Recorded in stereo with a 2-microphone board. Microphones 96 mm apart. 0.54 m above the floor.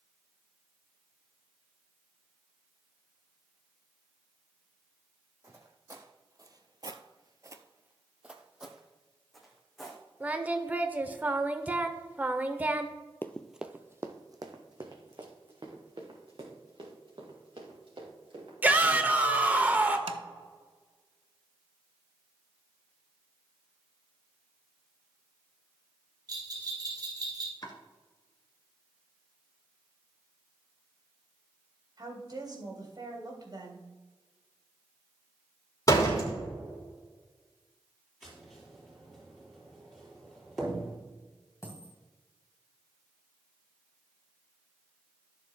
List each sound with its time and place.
5.4 s footsteps: 30° right (ahead or behind), 1.7 m; by 10.0 s 5° left (ahead or behind), 2.5 m
10.2 s singing: 15° right (ahead or behind), 0.7 m
13.2 s running footsteps: 25° left (ahead or behind), 0.6 m; by 18.5 s 60° right (ahead or behind), 5.5 m
18.6 s a shout: 15° right (ahead or behind), 1.4 m
20.1 s tapping: 75° right (ahead or behind), 0.6 m
26.3 s a bell: 45° right (ahead or behind), 3.5 m
27.6 s chopping: 40° left (ahead or behind), 1.8 m
32.0 s a woman speaking: 45° right (ahead or behind), 3.5 m
35.9 s a door slam: 35° left (ahead or behind), 3.5 m
38.2 s tapping: 5° right (ahead or behind), 4.5 m
41.6 s a dropped coin: 30° left (ahead or behind), 3 m